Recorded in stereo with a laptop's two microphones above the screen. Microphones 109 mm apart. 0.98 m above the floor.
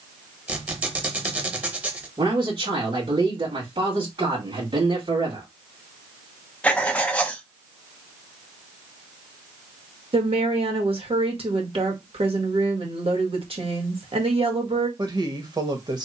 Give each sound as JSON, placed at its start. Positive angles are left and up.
{"t": 0.5, "sound": "a squeak", "side_deg": -15, "distance_m": 1.0}
{"t": 2.2, "sound": "a man speaking", "side_deg": -60, "distance_m": 2.0}
{"t": 6.6, "sound": "writing", "side_deg": 10, "distance_m": 0.6}
{"t": 10.1, "sound": "a woman speaking", "side_deg": -60, "distance_m": 1.5}
{"t": 15.0, "sound": "a woman speaking", "side_deg": -40, "distance_m": 1.2}